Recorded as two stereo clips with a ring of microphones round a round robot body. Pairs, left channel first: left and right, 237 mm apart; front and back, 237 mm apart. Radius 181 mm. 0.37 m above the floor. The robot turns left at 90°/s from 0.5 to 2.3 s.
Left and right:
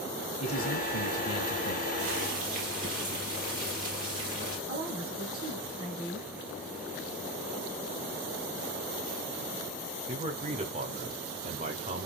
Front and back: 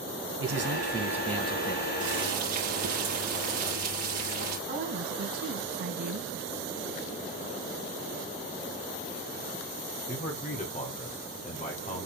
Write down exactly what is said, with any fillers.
It is not for you to be able to think. Oh, I do. They were agreed upon her, and by Tom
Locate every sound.
0.4 s a man speaking: 155° left, 2.5 m; by 1.9 s 30° left, 2.5 m
2.0 s boiling: 130° right, 4.5 m; by 4.6 s 155° right, 4.5 m
4.7 s a woman speaking: 160° right, 4 m
10.1 s a man speaking: 45° right, 2.0 m